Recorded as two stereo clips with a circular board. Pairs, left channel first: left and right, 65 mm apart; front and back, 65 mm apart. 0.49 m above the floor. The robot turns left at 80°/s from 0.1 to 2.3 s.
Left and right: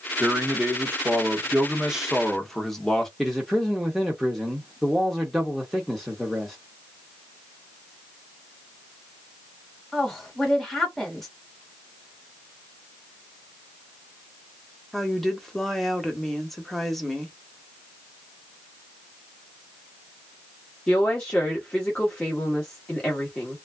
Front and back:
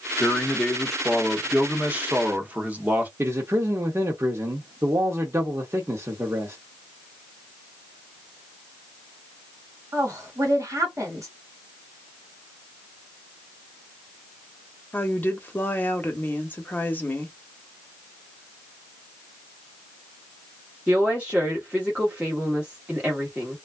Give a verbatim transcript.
During the days which followed, Gilgamesh sorrowed for his lost... It is a prison within a prison. The walls are double the thickness of the rest. Oh, what had happened? How you did fly out at me and surprise me. He always showed physical feebleness in everything.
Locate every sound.
0.2 s a man speaking: 25° right, 0.8 m; by 3.1 s 170° left, 0.8 m
3.2 s a man speaking: straight behind, 0.8 m
9.9 s a woman speaking: 175° left, 1.7 m
14.9 s a woman speaking: 5° left, 0.9 m
20.9 s a woman speaking: 145° left, 1.2 m